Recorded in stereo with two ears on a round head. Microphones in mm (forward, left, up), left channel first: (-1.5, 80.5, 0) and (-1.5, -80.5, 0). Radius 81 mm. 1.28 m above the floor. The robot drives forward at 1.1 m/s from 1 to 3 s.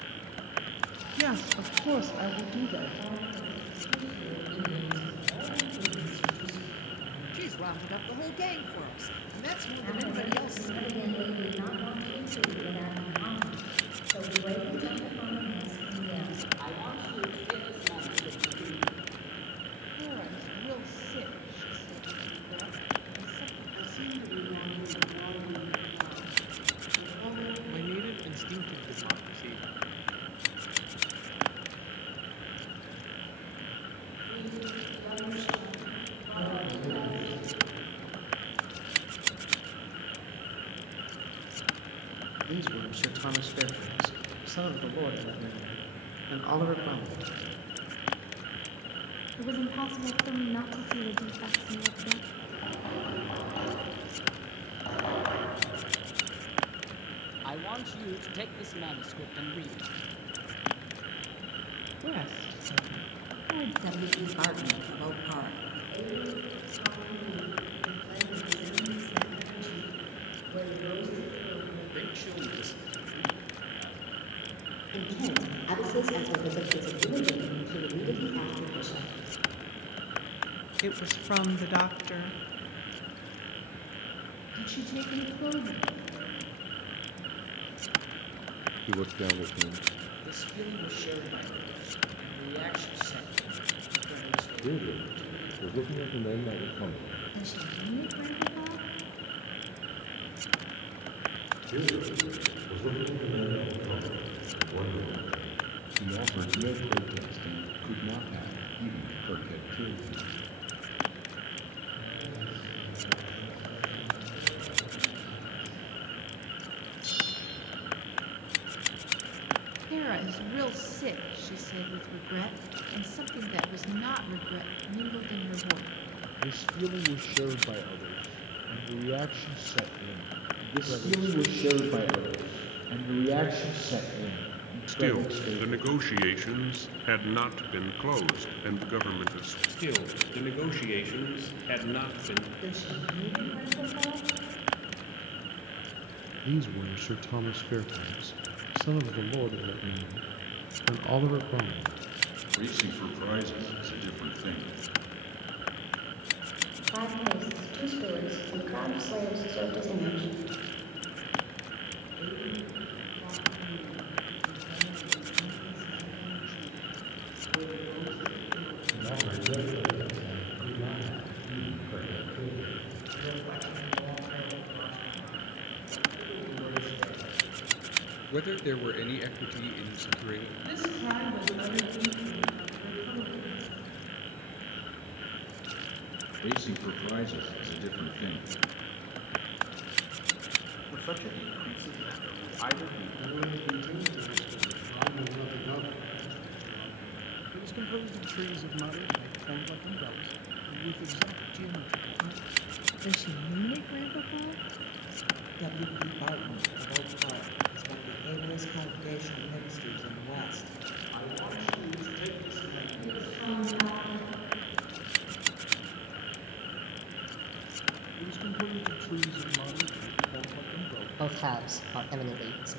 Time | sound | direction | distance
1.2 | a woman speaking | 75° right (ahead or behind) | 1.0 m
3.0 | a woman speaking | 25° right (ahead or behind) | 6.5 m
4.5 | a man speaking | 30° right (ahead or behind) | 5 m
7.3 | a woman speaking | 50° left (ahead or behind) | 0.8 m
9.8 | a woman speaking | 15° left (ahead or behind) | 7 m
16.6 | a man speaking | 10° right (ahead or behind) | 6 m
20.0 | a woman speaking | 35° right (ahead or behind) | 2.5 m
23.8 | a woman speaking | 80° right | 3.5 m
27.7 | a man speaking | 45° right (ahead or behind) | 0.9 m
34.2 | a woman speaking | 85° right | 7.5 m
36.3 | a man speaking | 80° left | 9 m
42.5 | a man speaking | 70° right (ahead or behind) | 1.7 m
49.4 | a woman speaking | 20° left (ahead or behind) | 1.4 m
52.4 | knocking | 35° left (ahead or behind) | 9 m
57.4 | a man speaking | centre (ahead or behind) | 0.9 m
62.0 | a woman speaking | 40° right (ahead or behind) | 1.0 m
63.8 | a woman speaking | 75° right (ahead or behind) | 2.5 m
65.9 | a woman speaking | 55° right (ahead or behind) | 6 m
71.9 | a man speaking | 60° right (ahead or behind) | 2.5 m
74.9 | a woman speaking | 35° left (ahead or behind) | 4 m
80.8 | a woman speaking | 55° left (ahead or behind) | 0.6 m
84.5 | a woman speaking | 50° left (ahead or behind) | 3 m
88.9 | a man speaking | 35° right (ahead or behind) | 0.6 m
90.2 | a man speaking | 70° right (ahead or behind) | 2.5 m
94.6 | a man speaking | 35° left (ahead or behind) | 1.3 m
97.3 | a woman speaking | 85° left | 2 m
101.7 | a man speaking | 75° right (ahead or behind) | 5 m
106.0 | a man speaking | 45° right (ahead or behind) | 2 m
112.0 | a man speaking | 75° left (ahead or behind) | 7.5 m
117.0 | a bell | 65° left (ahead or behind) | 10 m
119.9 | a woman speaking | 55° right (ahead or behind) | 1.2 m
126.4 | a man speaking | 25° right (ahead or behind) | 0.5 m
130.7 | a man speaking | 25° right (ahead or behind) | 1.7 m
134.9 | a man speaking | 75° right (ahead or behind) | 0.9 m
139.7 | a man speaking | 45° left (ahead or behind) | 1.8 m
142.6 | a woman speaking | 15° right (ahead or behind) | 5 m
146.4 | a man speaking | 55° right (ahead or behind) | 0.7 m
152.6 | a man speaking | 80° right | 2.5 m
156.9 | a woman speaking | 5° right (ahead or behind) | 5 m
162.2 | a woman speaking | 50° right (ahead or behind) | 5.5 m
168.9 | a man speaking | 10° right (ahead or behind) | 6 m
173.1 | a man speaking | 55° right (ahead or behind) | 6 m
178.3 | a man speaking | 55° left (ahead or behind) | 0.8 m
180.6 | a woman speaking | 55° right (ahead or behind) | 7 m
186.4 | a man speaking | 65° left (ahead or behind) | 1.5 m
190.9 | a man speaking | 10° left (ahead or behind) | 2.5 m
193.2 | a man speaking | 75° right (ahead or behind) | 3 m
197.5 | a man speaking | 50° right (ahead or behind) | 0.6 m
203.0 | a woman speaking | 45° left (ahead or behind) | 0.5 m
205.6 | a woman speaking | 40° left (ahead or behind) | 1.8 m
211.1 | a man speaking | 85° left | 4 m
213.0 | a woman speaking | 65° left (ahead or behind) | 10 m
218.2 | a man speaking | 30° left (ahead or behind) | 1.5 m
221.2 | a man speaking | 25° right (ahead or behind) | 1.2 m